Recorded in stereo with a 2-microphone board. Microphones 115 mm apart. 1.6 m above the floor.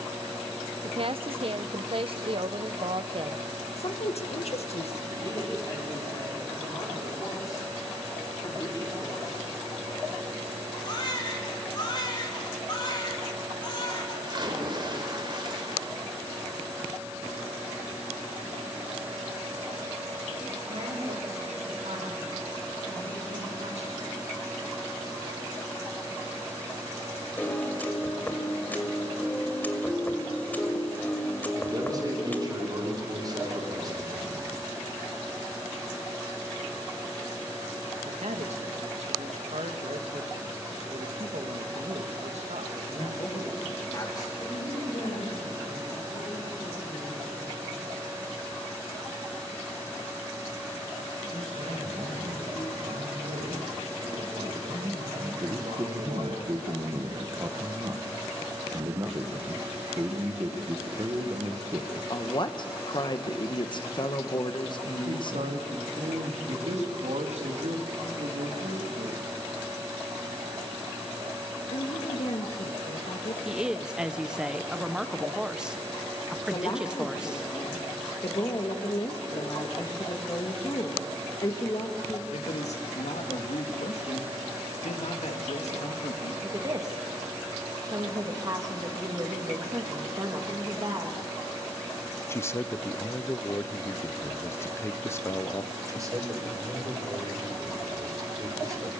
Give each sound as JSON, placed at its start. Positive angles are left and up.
{"t": 0.8, "sound": "a woman speaking", "side_deg": -55, "distance_m": 0.8}
{"t": 3.8, "sound": "a woman speaking", "side_deg": 65, "distance_m": 1.7}
{"t": 5.1, "sound": "a woman speaking", "side_deg": 30, "distance_m": 5.0}
{"t": 10.8, "sound": "a baby crying", "side_deg": 40, "distance_m": 3.0}
{"t": 14.2, "sound": "a splash", "side_deg": -40, "distance_m": 3.5}
{"t": 20.7, "sound": "a woman speaking", "side_deg": -80, "distance_m": 7.0}
{"t": 27.4, "sound": "a piano", "side_deg": 15, "distance_m": 2.0}
{"t": 31.6, "sound": "a man speaking", "side_deg": -35, "distance_m": 4.5}
{"t": 38.0, "sound": "a man speaking", "side_deg": -75, "distance_m": 2.0}
{"t": 42.9, "sound": "a man speaking", "side_deg": 35, "distance_m": 7.5}
{"t": 44.4, "sound": "a woman speaking", "side_deg": 45, "distance_m": 8.0}
{"t": 51.3, "sound": "a man speaking", "side_deg": -80, "distance_m": 8.5}
{"t": 55.4, "sound": "a man speaking", "side_deg": -35, "distance_m": 1.6}
{"t": 62.1, "sound": "a woman speaking", "side_deg": 45, "distance_m": 1.5}
{"t": 65.0, "sound": "a man speaking", "side_deg": -85, "distance_m": 3.5}
{"t": 71.7, "sound": "a woman speaking", "side_deg": 60, "distance_m": 1.8}
{"t": 73.5, "sound": "a woman speaking", "side_deg": -5, "distance_m": 0.8}
{"t": 76.5, "sound": "a woman speaking", "side_deg": 40, "distance_m": 2.0}
{"t": 82.3, "sound": "a man speaking", "side_deg": 75, "distance_m": 2.5}
{"t": 86.4, "sound": "a woman speaking", "side_deg": -30, "distance_m": 2.5}
{"t": 92.3, "sound": "a man speaking", "side_deg": 20, "distance_m": 0.6}
{"t": 95.9, "sound": "a man speaking", "side_deg": -30, "distance_m": 4.5}